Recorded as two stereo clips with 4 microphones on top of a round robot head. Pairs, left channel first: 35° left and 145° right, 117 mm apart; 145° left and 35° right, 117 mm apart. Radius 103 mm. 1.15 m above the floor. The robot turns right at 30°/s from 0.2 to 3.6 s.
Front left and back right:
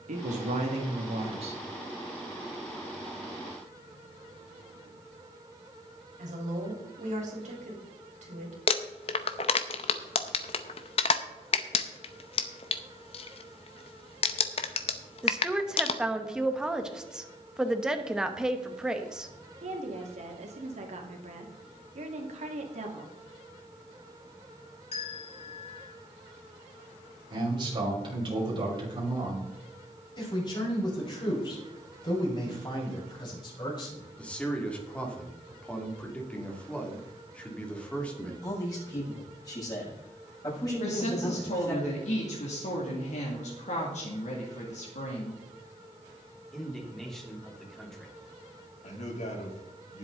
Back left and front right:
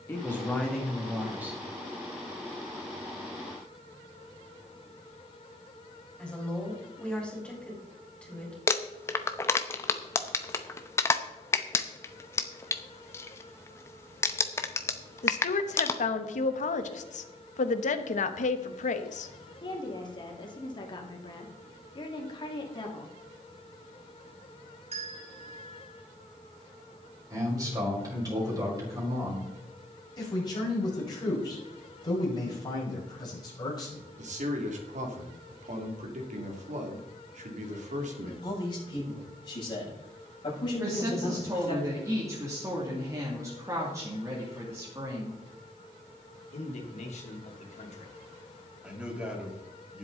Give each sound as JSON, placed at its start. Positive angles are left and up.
{"t": 0.1, "sound": "a man speaking", "azimuth_deg": -150, "distance_m": 2.0}
{"t": 6.2, "sound": "a woman speaking", "azimuth_deg": -135, "distance_m": 4.5}
{"t": 8.7, "sound": "crumpling", "azimuth_deg": 75, "distance_m": 0.6}
{"t": 15.2, "sound": "a woman speaking", "azimuth_deg": 135, "distance_m": 1.2}
{"t": 19.6, "sound": "a woman speaking", "azimuth_deg": -165, "distance_m": 2.5}
{"t": 24.9, "sound": "a bell", "azimuth_deg": 0, "distance_m": 4.0}
{"t": 27.3, "sound": "a man speaking", "azimuth_deg": -95, "distance_m": 6.5}
{"t": 30.2, "sound": "a man speaking", "azimuth_deg": 90, "distance_m": 5.5}
{"t": 34.2, "sound": "a man speaking", "azimuth_deg": -40, "distance_m": 2.5}
{"t": 38.4, "sound": "a man speaking", "azimuth_deg": 95, "distance_m": 7.0}
{"t": 40.8, "sound": "a woman speaking", "azimuth_deg": 25, "distance_m": 2.5}
{"t": 46.5, "sound": "a man speaking", "azimuth_deg": 125, "distance_m": 3.0}
{"t": 48.8, "sound": "a man speaking", "azimuth_deg": 45, "distance_m": 4.0}